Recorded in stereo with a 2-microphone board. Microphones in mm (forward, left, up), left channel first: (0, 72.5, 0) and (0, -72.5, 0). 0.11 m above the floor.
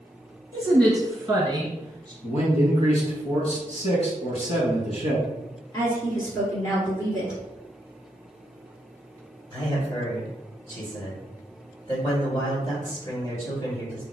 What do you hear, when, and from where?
0.5 s a woman speaking: 15° right (ahead or behind), 1.3 m
2.2 s a man speaking: 50° left (ahead or behind), 1.7 m
5.7 s a woman speaking: 25° left (ahead or behind), 1.7 m
9.5 s a man speaking: 25° left (ahead or behind), 1.6 m